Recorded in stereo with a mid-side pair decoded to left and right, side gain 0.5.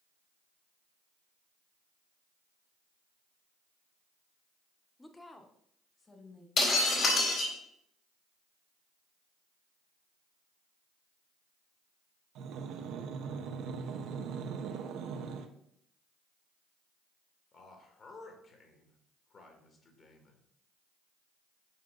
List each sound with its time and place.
5.0 s a woman speaking: 15° left, 1.1 m; by 6.5 s 25° left, 2.0 m
6.6 s breaking glass: 50° left, 2.5 m
12.3 s breathing: 70° right, 0.7 m
17.5 s a man speaking: 40° left, 2 m